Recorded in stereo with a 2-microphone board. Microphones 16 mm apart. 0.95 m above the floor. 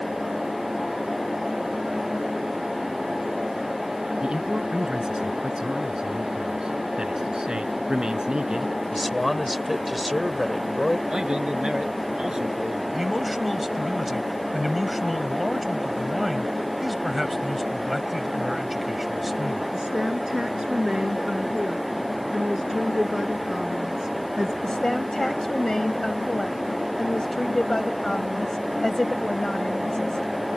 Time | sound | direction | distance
4.2 | a man speaking | 65° right (ahead or behind) | ?
8.9 | a man speaking | 5° right (ahead or behind) | ?
11.1 | a man speaking | 65° right (ahead or behind) | ?
12.9 | a man speaking | 25° right (ahead or behind) | ?
19.7 | a woman speaking | 55° right (ahead or behind) | ?
24.6 | a woman speaking | 50° left (ahead or behind) | ?